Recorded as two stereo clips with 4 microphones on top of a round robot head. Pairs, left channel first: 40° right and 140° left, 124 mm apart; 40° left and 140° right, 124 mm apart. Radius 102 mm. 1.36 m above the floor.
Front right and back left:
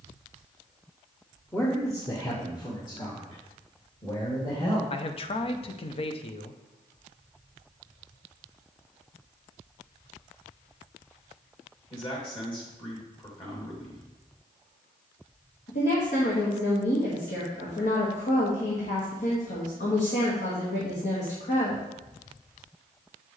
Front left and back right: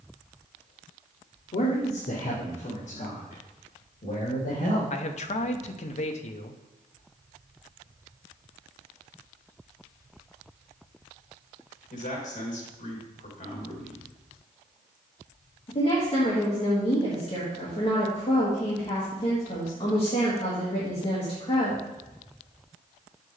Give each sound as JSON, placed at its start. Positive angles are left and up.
{"t": 1.5, "sound": "a man speaking", "azimuth_deg": 35, "distance_m": 0.9}
{"t": 4.9, "sound": "a man speaking", "azimuth_deg": 5, "distance_m": 0.7}
{"t": 11.9, "sound": "a man speaking", "azimuth_deg": 15, "distance_m": 2.5}
{"t": 15.7, "sound": "a woman speaking", "azimuth_deg": -15, "distance_m": 1.8}